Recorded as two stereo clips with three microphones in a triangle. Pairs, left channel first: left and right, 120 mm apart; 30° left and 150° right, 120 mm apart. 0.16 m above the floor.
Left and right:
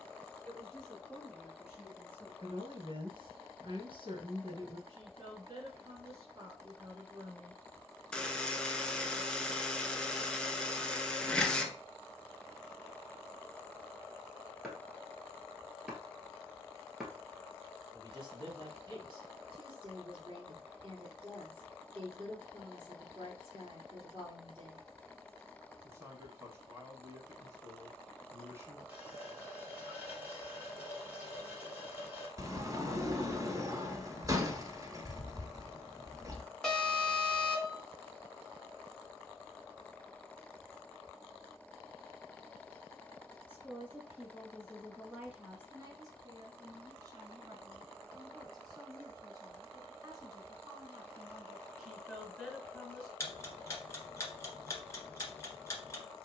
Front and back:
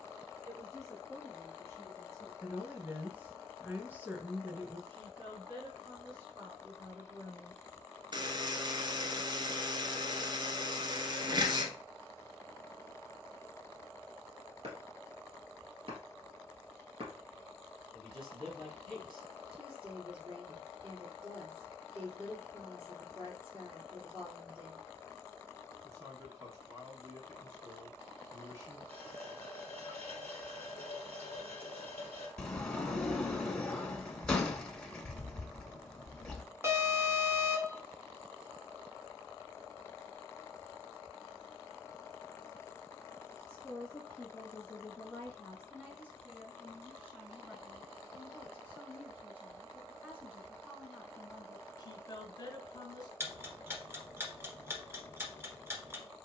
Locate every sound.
0.4 s a woman speaking: 160° left, 1.8 m; by 2.3 s 140° right, 1.7 m
2.4 s a woman speaking: 90° right, 2 m
4.9 s a woman speaking: 125° right, 1.3 m
8.1 s a buzzer: 170° left, 0.7 m
14.6 s chopping: 175° right, 1.6 m
17.9 s a man speaking: 125° right, 2.5 m
19.5 s a woman speaking: 125° right, 1.8 m
25.8 s a man speaking: 135° right, 1.4 m
28.9 s a running tap: 165° right, 2.5 m
32.4 s a sliding door: 50° right, 0.9 m
36.6 s an alarm: 165° left, 1.0 m
43.5 s a woman speaking: 30° right, 1.2 m
45.7 s a woman speaking: 90° right, 1.7 m
51.8 s a woman speaking: 20° left, 1.4 m
53.2 s ticking: 145° left, 1.5 m